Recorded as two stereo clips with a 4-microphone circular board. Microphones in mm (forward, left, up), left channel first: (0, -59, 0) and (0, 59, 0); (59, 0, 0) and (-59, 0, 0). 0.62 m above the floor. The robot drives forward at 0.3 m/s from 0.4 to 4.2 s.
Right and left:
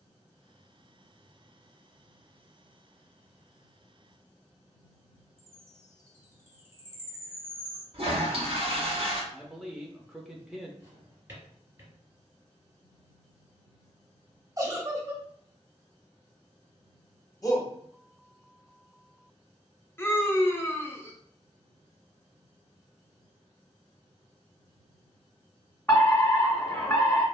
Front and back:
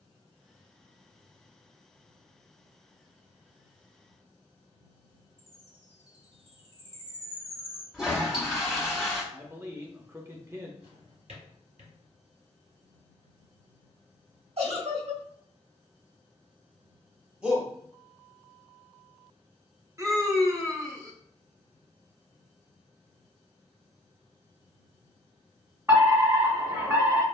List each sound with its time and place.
5.4 s a chime: 160° left, 1.5 m
7.9 s a toilet flushing: 95° left, 1.1 m
9.3 s a man speaking: 175° left, 0.6 m
10.8 s a drawer: 165° left, 1.9 m
14.6 s a giggle: 150° left, 0.8 m
17.4 s a shout: 105° right, 0.9 m
20.0 s a scream: 145° right, 0.7 m
25.9 s a fire alarm: 145° right, 1.9 m